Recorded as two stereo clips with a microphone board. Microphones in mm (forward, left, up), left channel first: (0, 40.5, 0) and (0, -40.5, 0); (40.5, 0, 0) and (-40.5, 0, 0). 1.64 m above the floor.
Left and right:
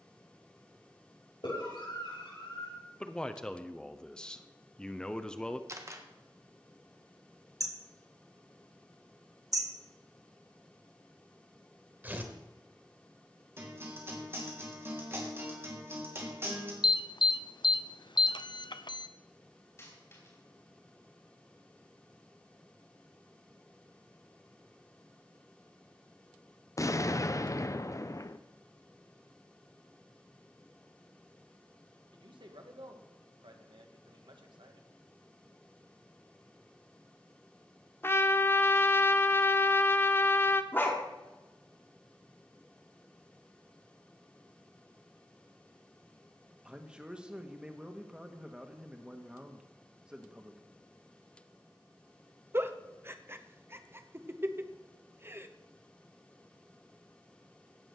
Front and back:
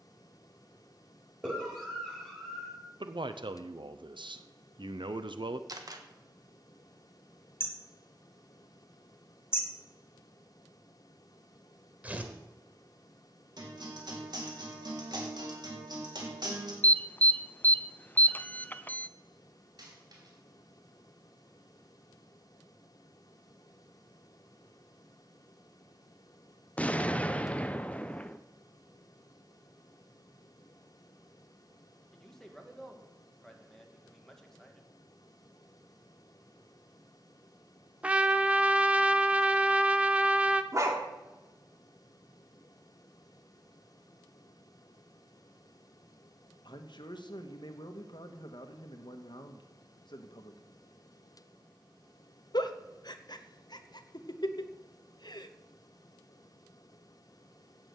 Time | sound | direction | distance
1.4 | a scream | 95° left | 7.5 m
3.0 | a man speaking | 170° left | 0.8 m
5.7 | a camera shutter | 145° right | 1.4 m
7.6 | hammering | 55° right | 1.7 m
12.0 | tearing paper | 130° right | 1.5 m
13.6 | a guitar | 150° right | 3.5 m
16.8 | an alarm | 70° left | 0.6 m
19.8 | a dropped coin | 145° left | 5 m
26.8 | an explosion | 70° left | 0.5 m
32.1 | a man speaking | 85° right | 1.8 m
38.0 | a trumpet | 120° left | 0.6 m
40.7 | a dog barking | 145° left | 1.7 m
46.6 | a man speaking | 15° right | 1.4 m
52.5 | a giggle | 30° right | 0.8 m